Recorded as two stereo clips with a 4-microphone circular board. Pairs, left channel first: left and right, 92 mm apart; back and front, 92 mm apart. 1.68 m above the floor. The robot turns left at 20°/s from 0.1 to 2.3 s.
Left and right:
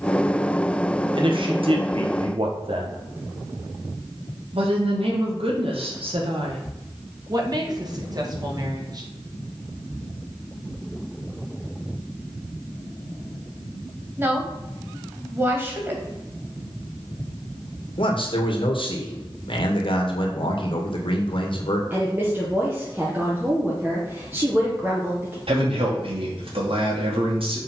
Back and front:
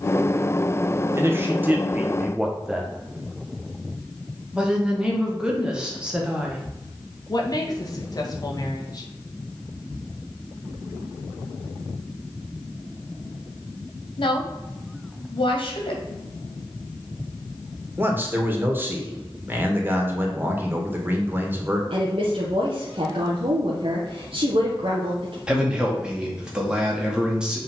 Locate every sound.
1.1 s a man speaking: 60° right, 1.6 m; by 2.9 s 85° right, 1.6 m
4.5 s a woman speaking: 85° right, 2 m
7.3 s a woman speaking: 135° right, 1.9 m
14.2 s a woman speaking: 155° right, 2.5 m
18.0 s a man speaking: 65° left, 1.9 m
21.9 s a woman speaking: 20° right, 1.6 m
25.5 s a man speaking: 80° right, 2.5 m